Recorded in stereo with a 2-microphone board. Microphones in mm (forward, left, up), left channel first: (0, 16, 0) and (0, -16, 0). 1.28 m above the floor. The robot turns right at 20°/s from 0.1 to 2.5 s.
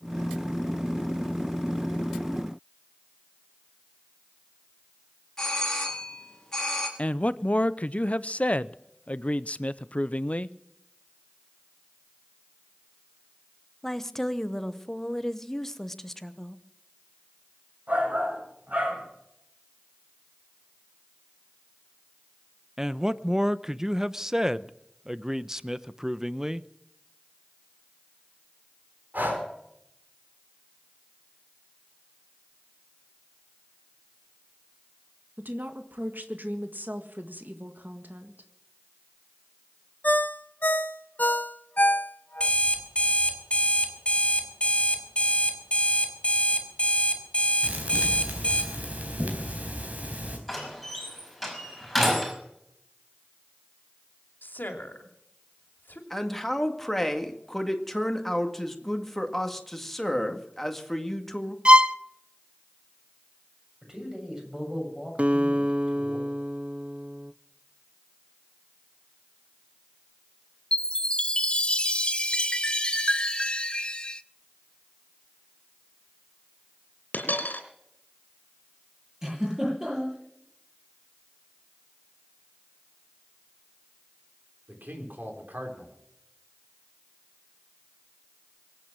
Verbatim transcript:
And what more could you have said? Agreed Smith approvingly. Lie still, you little fool. It is useless to struggle. And what more could you have said? Agreed Smith approvingly. But do not reproach the dream itself for this evil content. Sir. And how, pray, could it turn out as good for us to serve as for you to... For two days, Bobo walked to The king called the cardinal.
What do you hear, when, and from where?
5.4 s a doorbell: 15° left (ahead or behind), 4 m
7.0 s a man speaking: 45° left (ahead or behind), 0.6 m
13.8 s a woman speaking: 5° left (ahead or behind), 1.0 m
17.9 s a shout: 50° right (ahead or behind), 7.5 m
22.8 s a man speaking: 20° right (ahead or behind), 0.6 m
29.1 s breathing: 70° right (ahead or behind), 5 m
35.4 s a woman speaking: 80° right, 1.8 m
40.0 s a ringtone: 65° left (ahead or behind), 0.7 m
42.4 s an alarm clock: 40° left (ahead or behind), 3.5 m
47.6 s a thud: 45° right (ahead or behind), 4.5 m
50.5 s a door slam: 5° left (ahead or behind), 5.5 m
54.4 s a woman speaking: 90° left, 3 m
56.1 s a man speaking: 10° left (ahead or behind), 2 m
61.6 s a violin: 35° right (ahead or behind), 0.7 m
63.8 s a man speaking: 20° right (ahead or behind), 7.5 m
65.2 s a guitar: 45° right (ahead or behind), 0.7 m
70.7 s a chime: 35° left (ahead or behind), 0.7 m
77.1 s a dropped coin: 70° left (ahead or behind), 3 m
79.2 s a giggle: 15° right (ahead or behind), 8 m
84.7 s a man speaking: 85° right, 4.5 m